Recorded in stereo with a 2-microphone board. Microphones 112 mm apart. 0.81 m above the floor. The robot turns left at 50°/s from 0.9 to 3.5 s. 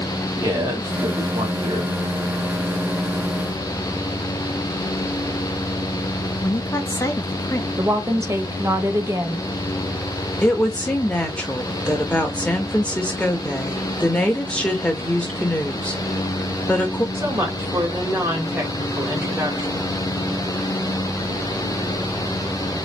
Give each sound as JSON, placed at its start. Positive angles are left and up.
{"t": 0.4, "sound": "a man speaking", "azimuth_deg": -35, "distance_m": 2.5}
{"t": 6.4, "sound": "a woman speaking", "side_deg": 30, "distance_m": 0.9}
{"t": 7.8, "sound": "a woman speaking", "side_deg": -25, "distance_m": 0.8}
{"t": 10.4, "sound": "a woman speaking", "side_deg": 10, "distance_m": 1.2}
{"t": 17.1, "sound": "a woman speaking", "side_deg": -20, "distance_m": 2.0}